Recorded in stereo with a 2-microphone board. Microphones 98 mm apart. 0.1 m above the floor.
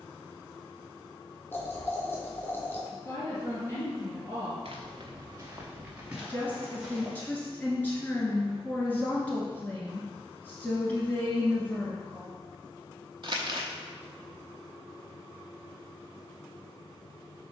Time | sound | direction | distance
1.5 | boiling | 20° left (ahead or behind) | 0.7 m
2.9 | a woman speaking | 30° left (ahead or behind) | 1.9 m
4.7 | footsteps | 70° right (ahead or behind) | 0.6 m
6.3 | a woman speaking | 15° left (ahead or behind) | 1.1 m
13.2 | crumpling | 50° right (ahead or behind) | 0.5 m